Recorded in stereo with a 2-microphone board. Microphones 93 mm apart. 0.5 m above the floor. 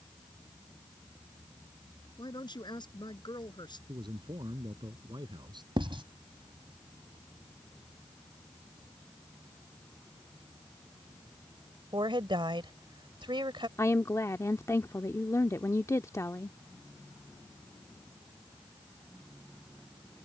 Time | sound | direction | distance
2.2 | a woman speaking | 55° left (ahead or behind) | ?
3.9 | a man speaking | 55° right (ahead or behind) | ?
5.8 | writing | 65° right (ahead or behind) | ?
11.9 | a woman speaking | 60° right (ahead or behind) | ?
13.8 | a woman speaking | 35° left (ahead or behind) | ?